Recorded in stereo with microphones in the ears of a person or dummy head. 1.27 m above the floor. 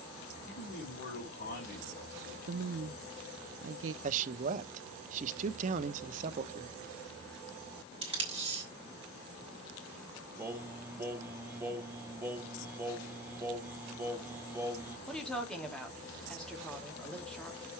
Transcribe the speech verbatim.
As she wept, she stooped down into the sepulchre. What are you talking about? asked her father, a little sharply.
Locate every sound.
0.5 s a man speaking: 50° left (ahead or behind), 4 m
2.5 s a woman speaking: 65° right (ahead or behind), 0.6 m
4.0 s a man speaking: 45° right (ahead or behind), 0.9 m
8.0 s tape being pulled: 30° right (ahead or behind), 3 m
10.4 s singing: 15° right (ahead or behind), 1.2 m
15.1 s a woman speaking: 5° left (ahead or behind), 3 m